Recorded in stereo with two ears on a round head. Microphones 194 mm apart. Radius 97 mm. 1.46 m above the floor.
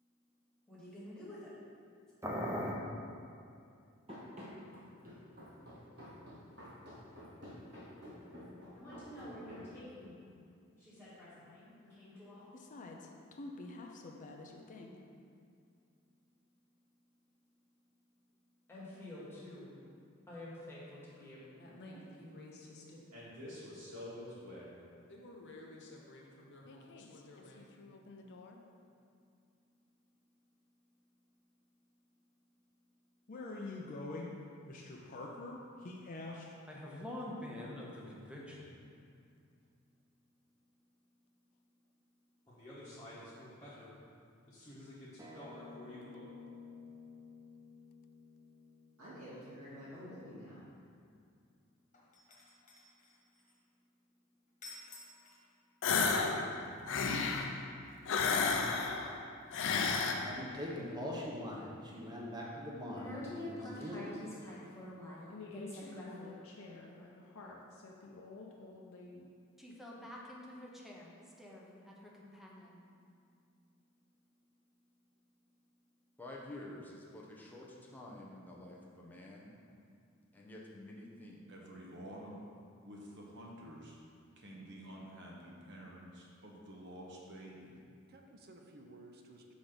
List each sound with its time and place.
0.7 s a woman speaking: 5° left (ahead or behind), 2 m
2.2 s boiling: 15° right (ahead or behind), 0.6 m
4.1 s running footsteps: 30° right (ahead or behind), 1.6 m; by 9.7 s 60° right (ahead or behind), 4.5 m
8.7 s a woman speaking: 5° right (ahead or behind), 1.9 m
12.5 s a woman speaking: 40° left (ahead or behind), 0.6 m
18.7 s a woman speaking: 10° left (ahead or behind), 1.8 m
21.6 s a woman speaking: 55° left (ahead or behind), 1.2 m
23.1 s a man speaking: 85° right, 2 m
25.1 s a man speaking: 60° left (ahead or behind), 1.1 m
26.6 s a woman speaking: 60° left (ahead or behind), 0.6 m
33.3 s a man speaking: 40° left (ahead or behind), 0.5 m
36.7 s a man speaking: 5° right (ahead or behind), 0.9 m
42.5 s a man speaking: 15° left (ahead or behind), 1.1 m
45.2 s a guitar: 15° right (ahead or behind), 0.7 m
49.0 s a man speaking: 75° right (ahead or behind), 2.5 m
51.9 s a doorbell: 35° left (ahead or behind), 1.2 m
55.8 s a gasp: 65° left (ahead or behind), 0.5 m
60.2 s a man speaking: 20° right (ahead or behind), 1.0 m
63.0 s a woman speaking: 15° left (ahead or behind), 1.1 m
65.3 s a woman speaking: 70° left (ahead or behind), 0.6 m
69.6 s a woman speaking: centre (ahead or behind), 0.8 m
76.2 s a man speaking: 10° left (ahead or behind), 0.8 m
81.5 s a man speaking: 55° right (ahead or behind), 1.0 m
88.0 s a man speaking: 50° right (ahead or behind), 0.6 m